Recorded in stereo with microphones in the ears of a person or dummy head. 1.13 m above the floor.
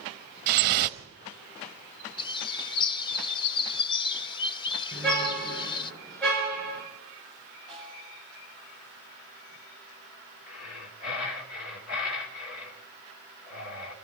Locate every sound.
0.5 s dripping: 55° right (ahead or behind), 0.8 m
2.2 s a bird: 25° left (ahead or behind), 0.6 m
4.9 s a car horn: 5° left (ahead or behind), 7 m
7.7 s a snare drum: 40° left (ahead or behind), 7.5 m
10.5 s breathing: 80° left, 1.9 m